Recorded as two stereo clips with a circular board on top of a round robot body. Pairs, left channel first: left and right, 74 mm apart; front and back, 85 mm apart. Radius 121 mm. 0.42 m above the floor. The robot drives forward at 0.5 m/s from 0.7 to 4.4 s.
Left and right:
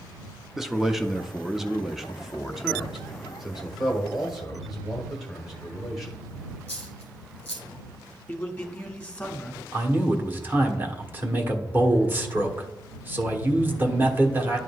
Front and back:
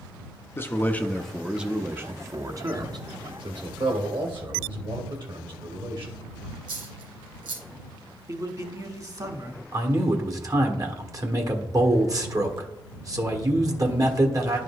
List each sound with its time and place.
0.6 s a man speaking: 10° right, 0.8 m; by 6.1 s straight behind, 1.7 m
6.7 s a dropped coin: 165° left, 2.5 m
8.3 s a man speaking: 160° left, 1.6 m
9.7 s a man speaking: 145° right, 1.5 m